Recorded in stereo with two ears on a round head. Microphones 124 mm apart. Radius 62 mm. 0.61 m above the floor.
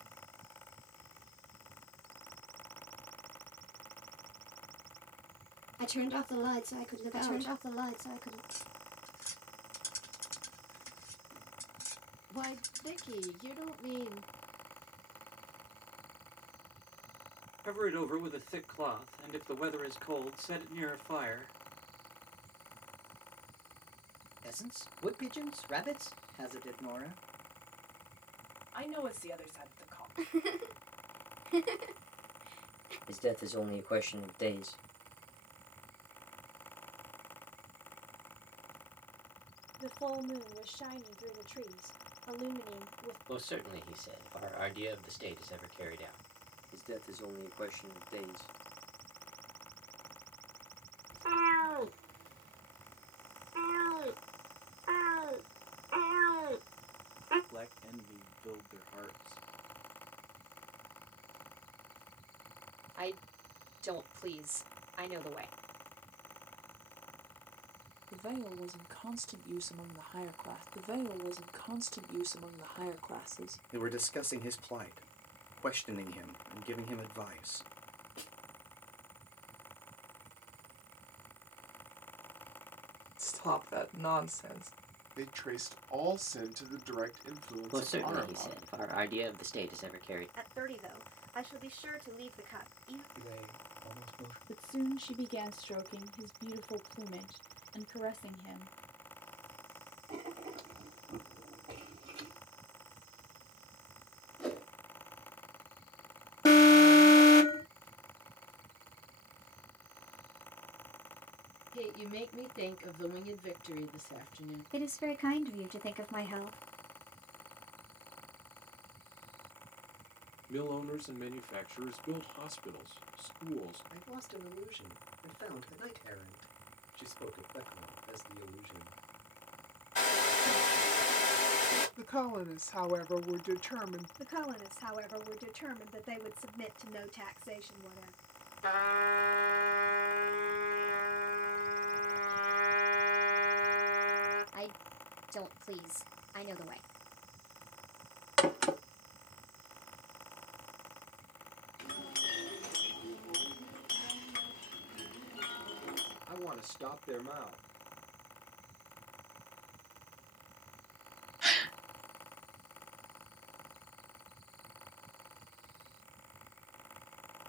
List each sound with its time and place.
5.8 s a woman speaking: 25° left (ahead or behind), 1.5 m
7.1 s a woman speaking: 20° left (ahead or behind), 0.6 m
8.5 s tapping: 20° left (ahead or behind), 1.2 m
12.3 s a woman speaking: 30° left (ahead or behind), 0.6 m
17.6 s a man speaking: 20° left (ahead or behind), 1.6 m
24.4 s a man speaking: 5° left (ahead or behind), 1.2 m
28.7 s a woman speaking: 15° left (ahead or behind), 1.4 m
30.2 s a giggle: 35° right (ahead or behind), 0.9 m
33.1 s a man speaking: 30° left (ahead or behind), 0.7 m
39.8 s a woman speaking: 30° left (ahead or behind), 1.3 m
43.3 s a man speaking: 35° left (ahead or behind), 1.5 m
46.7 s a man speaking: 20° left (ahead or behind), 0.6 m
51.1 s a cat meowing: 30° right (ahead or behind), 0.9 m
57.5 s a man speaking: 5° left (ahead or behind), 1.0 m
63.0 s a woman speaking: 15° right (ahead or behind), 0.8 m
68.1 s a woman speaking: 20° right (ahead or behind), 0.6 m
70.8 s a woman speaking: 20° right (ahead or behind), 0.6 m
73.7 s a man speaking: 15° left (ahead or behind), 0.7 m
78.2 s a snare drum: 45° left (ahead or behind), 1.2 m
83.2 s a woman speaking: 20° left (ahead or behind), 0.9 m
85.2 s a man speaking: 20° right (ahead or behind), 1.0 m
87.7 s a man speaking: 15° right (ahead or behind), 0.6 m
90.4 s a woman speaking: 10° right (ahead or behind), 1.0 m
93.2 s a man speaking: 25° left (ahead or behind), 1.6 m
94.5 s a woman speaking: 30° left (ahead or behind), 0.9 m
100.1 s writing: 35° right (ahead or behind), 0.9 m
104.4 s a whoosh: 5° left (ahead or behind), 0.6 m
106.5 s an alarm: 25° left (ahead or behind), 1.4 m
111.7 s a woman speaking: 55° left (ahead or behind), 1.4 m
114.7 s a woman speaking: 15° left (ahead or behind), 0.6 m
120.5 s a man speaking: 25° left (ahead or behind), 1.1 m
123.9 s a man speaking: 25° left (ahead or behind), 1.5 m
129.9 s a hair dryer: 55° left (ahead or behind), 0.8 m
132.0 s a woman speaking: 10° left (ahead or behind), 0.6 m
134.2 s a woman speaking: 10° left (ahead or behind), 0.5 m
138.6 s a trumpet: 65° left (ahead or behind), 1.1 m
144.5 s a woman speaking: 20° left (ahead or behind), 0.5 m
148.4 s a crack: centre (ahead or behind), 0.7 m
151.8 s a clink: 55° left (ahead or behind), 1.0 m
156.3 s a man speaking: 10° right (ahead or behind), 0.8 m
161.4 s a gasp: centre (ahead or behind), 0.7 m